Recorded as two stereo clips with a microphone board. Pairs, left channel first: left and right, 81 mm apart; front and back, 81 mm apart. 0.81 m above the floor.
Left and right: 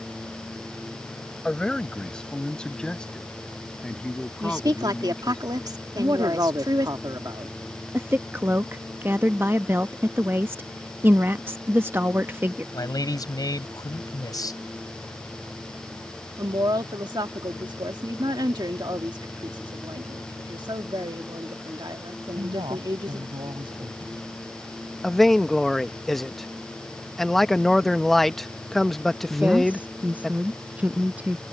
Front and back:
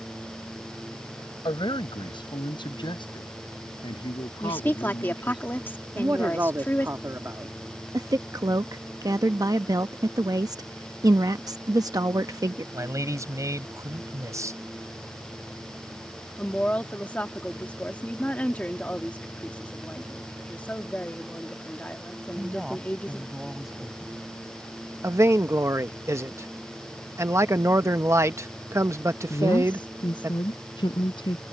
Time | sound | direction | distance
1.4 | a man speaking | 10° left | ?
4.4 | a woman speaking | 60° right | ?
6.0 | a man speaking | 125° right | ?
7.9 | a woman speaking | 150° right | ?
12.7 | a man speaking | 130° left | ?
16.4 | a woman speaking | 70° right | ?
22.4 | a woman speaking | 95° right | ?
25.0 | a man speaking | 175° left | ?
29.3 | a woman speaking | 20° right | ?